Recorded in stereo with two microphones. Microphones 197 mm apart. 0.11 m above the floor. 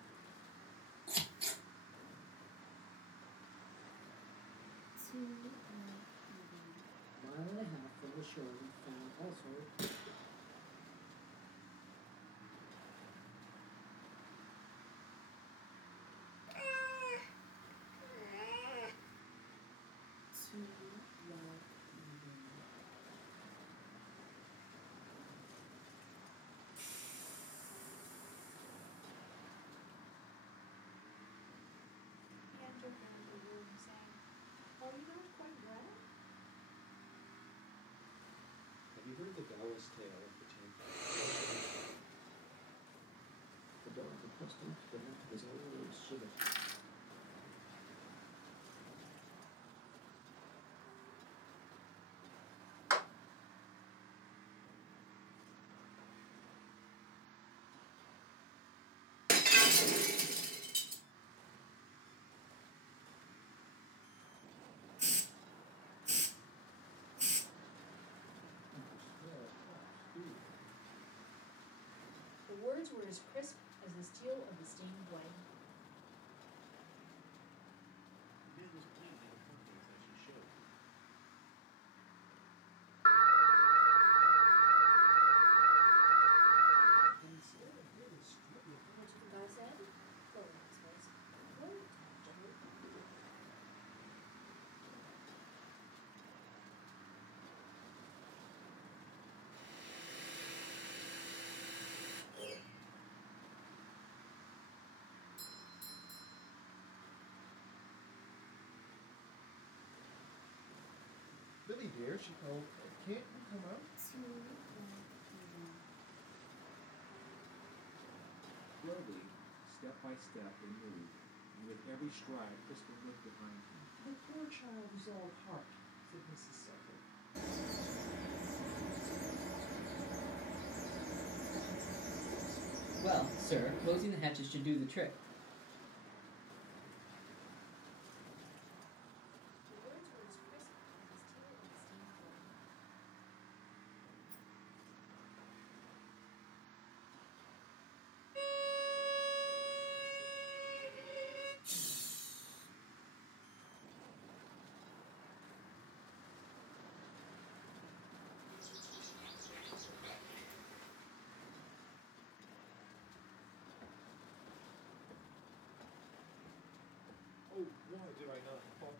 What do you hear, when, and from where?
1.1 s scissors: 25° right (ahead or behind), 1.3 m
5.0 s a woman speaking: 15° right (ahead or behind), 2 m
7.1 s a man speaking: 20° right (ahead or behind), 1.8 m
9.8 s a gunshot: 65° right (ahead or behind), 0.6 m
16.5 s a cat meowing: 50° left (ahead or behind), 0.6 m
20.3 s a woman speaking: 25° right (ahead or behind), 1.3 m
26.8 s a hiss: 70° right (ahead or behind), 0.8 m
32.5 s a woman speaking: 40° right (ahead or behind), 2.5 m
39.0 s a man speaking: 30° right (ahead or behind), 1.3 m
40.8 s snoring: 55° right (ahead or behind), 2.5 m
43.8 s a man speaking: 25° right (ahead or behind), 2.0 m
46.4 s crushing: 30° right (ahead or behind), 1.1 m
52.9 s a clap: 15° right (ahead or behind), 0.9 m
59.3 s breaking glass: 45° right (ahead or behind), 0.7 m
65.0 s a hiss: 35° right (ahead or behind), 0.8 m
68.7 s a man speaking: 10° left (ahead or behind), 1.5 m
72.5 s a woman speaking: 45° right (ahead or behind), 3.5 m
78.5 s a man speaking: 45° right (ahead or behind), 2.5 m
83.0 s an alarm: 25° left (ahead or behind), 1.0 m
87.2 s a man speaking: 30° left (ahead or behind), 1.2 m
88.9 s a woman speaking: 35° right (ahead or behind), 2.5 m
92.6 s a drawer: 35° right (ahead or behind), 2 m
99.5 s a hair dryer: 60° right (ahead or behind), 0.6 m
102.3 s a piano: 30° right (ahead or behind), 1.7 m
105.4 s a doorbell: 30° right (ahead or behind), 3 m
111.7 s a man speaking: 20° right (ahead or behind), 1.4 m
114.0 s a woman speaking: 15° left (ahead or behind), 1.3 m
118.8 s a man speaking: 20° right (ahead or behind), 2.5 m
124.0 s a woman speaking: 10° left (ahead or behind), 1.4 m
127.3 s a bird: 50° right (ahead or behind), 1.5 m
133.0 s a man speaking: 55° right (ahead or behind), 2.0 m
139.7 s a woman speaking: 35° right (ahead or behind), 3 m
144.3 s a rattle: 40° right (ahead or behind), 0.5 m
148.3 s a violin: 40° right (ahead or behind), 0.7 m
151.6 s laughter: 25° right (ahead or behind), 2.5 m
158.5 s a bird: 25° right (ahead or behind), 2 m
162.9 s footsteps: 30° right (ahead or behind), 0.8 m; by 167.4 s 50° right (ahead or behind), 3 m
167.5 s a man speaking: 50° right (ahead or behind), 3 m